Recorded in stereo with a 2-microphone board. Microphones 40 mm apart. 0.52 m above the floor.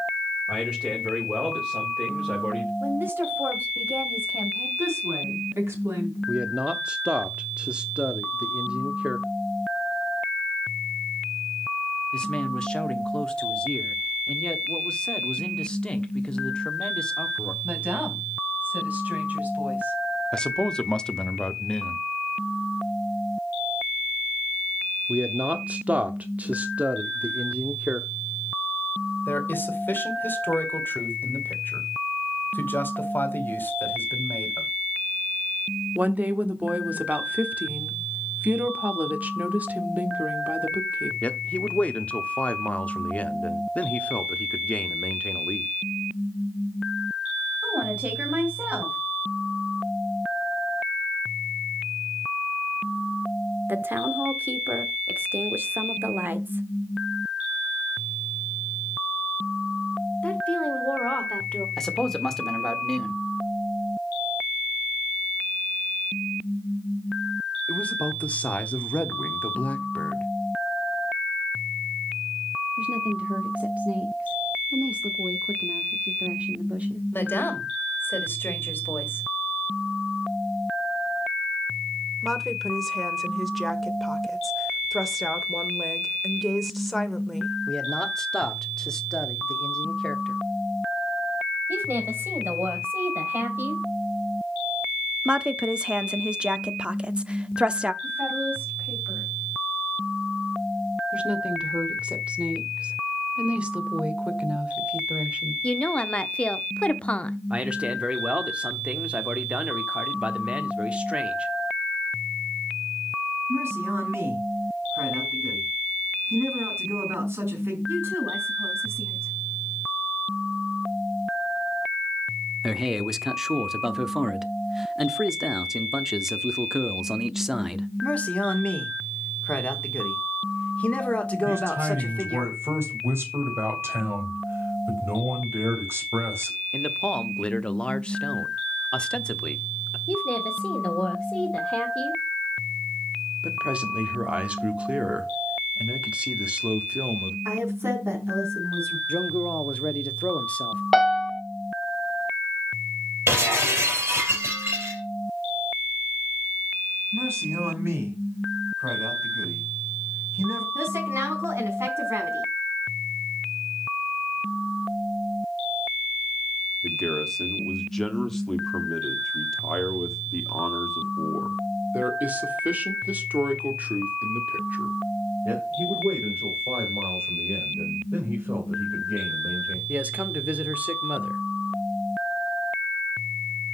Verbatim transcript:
I understand very well that some things I've already... When Mister Forbes began his campaign... This way, explained... We had not stopped to study the Indian character. This man was shouting close to his ear, and yet what was said was indistinct because of the tremendous uproar. Madame, said a stranger's voice. I suppose it must have been about noon. We had not stopped to study the Indian character. There is sufficient historical truth in the picture to justify the use that has been made of it. One day when the boy was about fifteen, Fyodor Pavlovich noticed him lingering by the bookcase. Yet he would wait until five miles from the end, and then he felt that he could gain and maintain a lead. I want to take her myself. The town hall keeper extinguished some of the lights. That feeling wore off after... I suppose it must have been about noon. It was about the size of Redwing the blackbird. There's nothing to hurt except snakes, and they slip away quick enough if you thrash in the bushes. Madame, said a stranger's voice. Matvey put his hands in his jacket pockets, thrust out one leg, and gazed silently. We had not stopped to study the Indian character. You've never seen the works either, have you? Matvey put his hands in his jacket pockets, thrust out the Federalist paper. There's nothing to hurt except snakes, and they slip away quick enough if you thrash them. You know I might feel put upon. I understand very well that some things I've already done or regarded by the men is very strange. Mercy on me, cried out the goody. He never ought to go about such a fig. You too, I suppose, have seen it. Her hair was cut short above her forehead, and frizzed out in bunches of little curls on each side. Mercy on me, cried out the goody. He never ought to go These about such a figure. Were at first whispered about town, but no one dared express. In the palm glittered a large stone, ostensibly. You've never seen the works either, have you? But presently her eyes grew clearer, and I could see the slow film of... I have said that Ellison was... Joan Gouraud was ready to throw himself. Mercy on me, cried out the goody. He never... Most economical and effective remedy. The garrison was generously permitted to retire with the honors of war. There is sufficient historical truth in the picture. Yet he would wait until five miles from the end, and then he felt that he could gain and maintain. He has come to visit her sick mother.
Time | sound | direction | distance
0.5 | a man speaking | 20° right (ahead or behind) | 2.5 m
2.8 | a woman speaking | 55° right (ahead or behind) | 3.5 m
4.8 | a woman speaking | 80° right | 4 m
6.3 | a man speaking | 25° right (ahead or behind) | 0.6 m
12.1 | a man speaking | 20° left (ahead or behind) | 1.2 m
17.6 | a woman speaking | 40° right (ahead or behind) | 3 m
20.3 | a man speaking | 20° left (ahead or behind) | 0.7 m
25.1 | a man speaking | 35° right (ahead or behind) | 0.8 m
29.3 | a man speaking | 55° left (ahead or behind) | 1.7 m
36.0 | a woman speaking | 35° right (ahead or behind) | 1.1 m
41.2 | a man speaking | 35° left (ahead or behind) | 0.7 m
47.6 | a woman speaking | 30° right (ahead or behind) | 2.5 m
53.7 | a woman speaking | 50° right (ahead or behind) | 1.1 m
60.2 | a woman speaking | 30° left (ahead or behind) | 1.7 m
61.8 | a man speaking | 10° left (ahead or behind) | 1.6 m
67.7 | a man speaking | 35° left (ahead or behind) | 1.1 m
72.8 | a woman speaking | 30° right (ahead or behind) | 0.9 m
77.1 | a woman speaking | 55° left (ahead or behind) | 2 m
82.2 | a woman speaking | centre (ahead or behind) | 1.4 m
87.7 | a man speaking | 15° left (ahead or behind) | 1.0 m
91.7 | a woman speaking | 60° right (ahead or behind) | 3 m
95.2 | a woman speaking | 25° right (ahead or behind) | 0.7 m
98.0 | a woman speaking | 45° right (ahead or behind) | 4 m
101.1 | a woman speaking | 25° right (ahead or behind) | 1.3 m
105.6 | a woman speaking | 25° left (ahead or behind) | 0.8 m
107.5 | a man speaking | 25° right (ahead or behind) | 1.2 m
113.5 | a man speaking | 70° right (ahead or behind) | 5 m
117.9 | a woman speaking | 65° right (ahead or behind) | 4.5 m
122.6 | a man speaking | 10° right (ahead or behind) | 0.6 m
128.0 | a man speaking | 30° left (ahead or behind) | 1.7 m
131.4 | a man speaking | 70° right (ahead or behind) | 3 m
136.7 | a man speaking | 25° left (ahead or behind) | 0.7 m
140.1 | a woman speaking | 15° left (ahead or behind) | 1.5 m
143.4 | a man speaking | 25° right (ahead or behind) | 1.1 m
147.4 | a woman speaking | 75° right (ahead or behind) | 4 m
149.1 | a man speaking | 30° left (ahead or behind) | 0.8 m
150.9 | a piano | 5° left (ahead or behind) | 0.7 m
153.3 | breaking glass | 75° right (ahead or behind) | 5 m
157.1 | a man speaking | 75° right (ahead or behind) | 4.5 m
160.8 | a woman speaking | 80° right | 4 m
166.8 | a man speaking | 10° left (ahead or behind) | 1.2 m
171.9 | a man speaking | 40° right (ahead or behind) | 1.5 m
175.4 | a man speaking | 55° right (ahead or behind) | 2.5 m
179.9 | a man speaking | 40° right (ahead or behind) | 1.1 m